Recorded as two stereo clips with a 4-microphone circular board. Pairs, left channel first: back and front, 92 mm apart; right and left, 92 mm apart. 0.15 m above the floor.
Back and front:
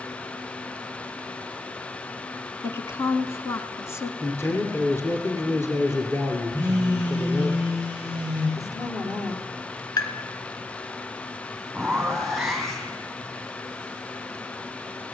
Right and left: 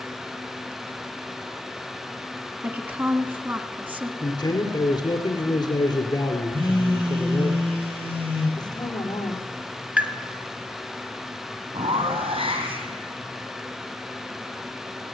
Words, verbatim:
Like a calm flock of something. Okay, but there's nothing in these that is of value for the Lord. What's going on?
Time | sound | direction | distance
2.6 | a woman speaking | 145° left | 1.2 m
4.2 | a man speaking | 120° right | 3 m
6.5 | a phone buzzing | 115° left | 7.5 m
8.6 | a woman speaking | 125° right | 4 m
10.0 | tapping | 160° left | 2.0 m
11.7 | a zipper | 90° left | 4.5 m